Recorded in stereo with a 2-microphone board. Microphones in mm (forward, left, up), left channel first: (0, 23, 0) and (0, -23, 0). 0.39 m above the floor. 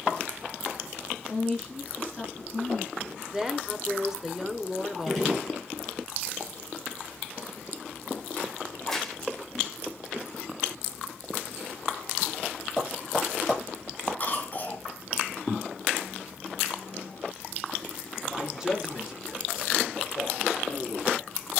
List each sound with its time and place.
1.3 s a woman speaking: 25° left (ahead or behind), 6 m
3.3 s a woman speaking: 10° right (ahead or behind), 1.3 m
5.1 s a gunshot: 5° left (ahead or behind), 4 m
8.7 s a crack: 10° left (ahead or behind), 1.9 m
12.8 s tapping: 10° left (ahead or behind), 8 m
14.2 s a cough: 35° left (ahead or behind), 3.5 m
18.2 s a man speaking: 5° right (ahead or behind), 4.5 m